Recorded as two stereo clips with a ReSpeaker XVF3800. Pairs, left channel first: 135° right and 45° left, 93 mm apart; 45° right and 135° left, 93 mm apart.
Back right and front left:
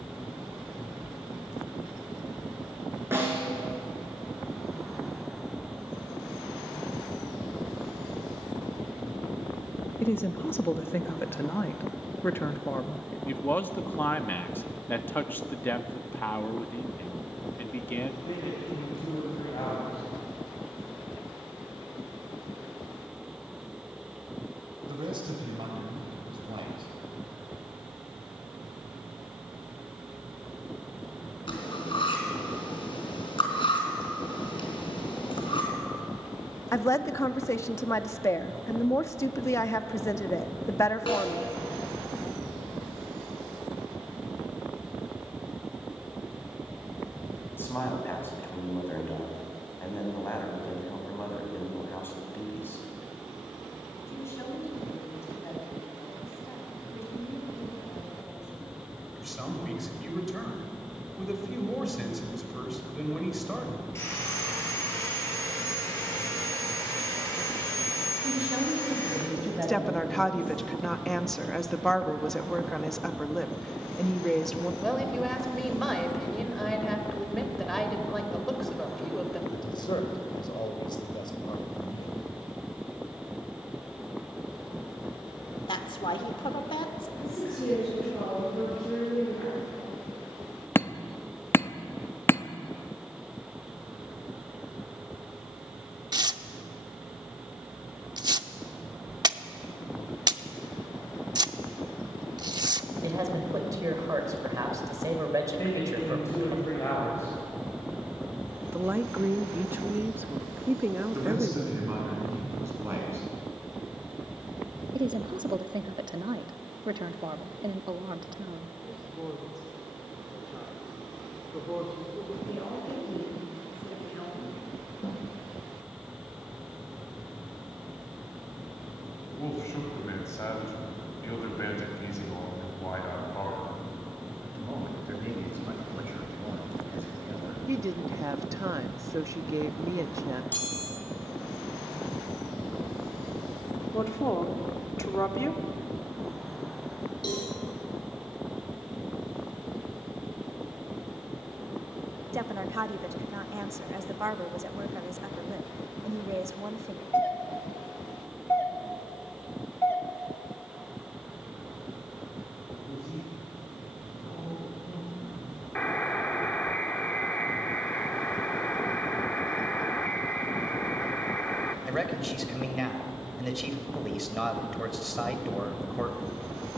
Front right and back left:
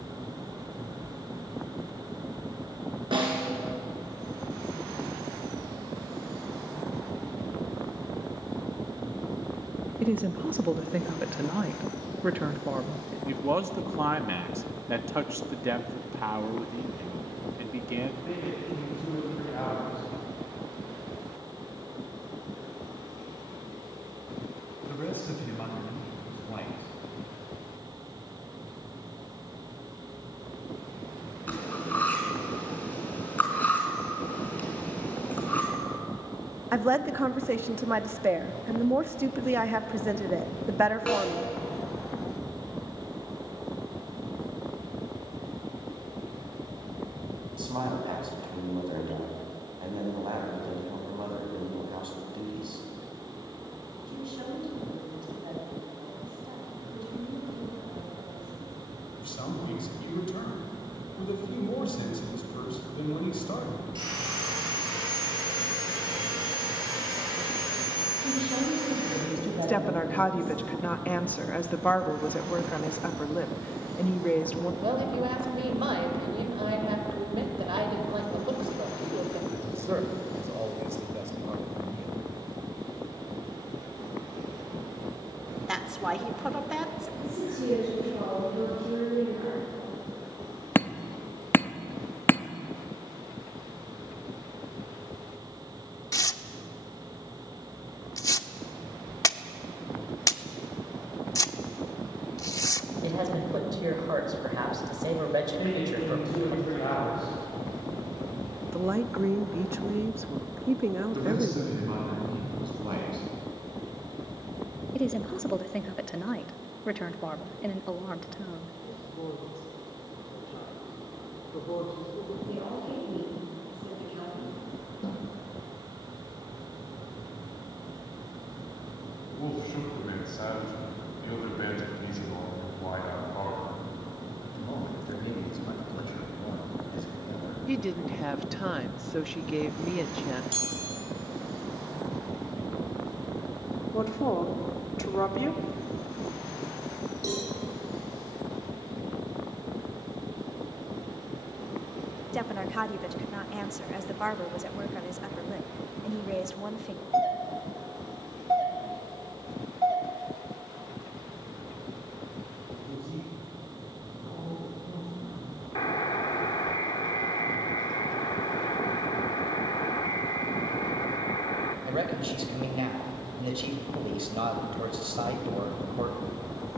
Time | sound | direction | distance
3.1 | a snare drum | 110° left | 6 m
10.0 | a woman speaking | 170° right | 0.8 m
13.3 | a man speaking | 175° left | 0.9 m
18.2 | a man speaking | 110° right | 5 m
24.9 | a man speaking | 25° left | 3.5 m
31.5 | cutlery clinking | 115° right | 4 m
36.7 | a woman speaking | 175° right | 0.8 m
41.1 | a snare drum | 125° right | 5.5 m
47.6 | a man speaking | 160° left | 4.5 m
54.1 | a woman speaking | 165° left | 5.5 m
59.2 | a man speaking | 45° right | 4 m
64.0 | sawing | 165° left | 6.5 m
68.2 | a woman speaking | 120° left | 4 m
69.6 | a woman speaking | 60° right | 0.9 m
74.8 | a woman speaking | 140° left | 3 m
79.5 | a man speaking | 165° right | 2.5 m
85.7 | a woman speaking | 140° right | 1.7 m
87.2 | a woman speaking | 150° left | 9 m
90.8 | hammering | 95° right | 0.6 m
96.1 | tearing paper | 5° left | 0.6 m
103.0 | a man speaking | 95° left | 2.5 m
105.6 | a man speaking | 80° right | 4 m
108.7 | a woman speaking | 95° left | 0.7 m
111.1 | a man speaking | 105° left | 7.5 m
114.9 | a woman speaking | 35° left | 0.8 m
118.8 | a woman speaking | 45° right | 2 m
122.5 | a woman speaking | 160° left | 7 m
125.0 | a snare drum | 75° right | 5 m
129.3 | a man speaking | 80° right | 4.5 m
134.4 | a man speaking | 20° right | 4 m
137.7 | a woman speaking | 50° left | 0.6 m
140.5 | a chime | 155° left | 7.5 m
143.9 | a woman speaking | 85° right | 1.5 m
147.2 | a cowbell | 170° right | 7 m
152.3 | a woman speaking | 55° left | 0.8 m
157.1 | a doorbell | 170° left | 2 m
162.7 | a man speaking | 165° left | 8.5 m
165.8 | a buzzer | 65° right | 1.0 m
171.8 | a man speaking | 135° left | 2.5 m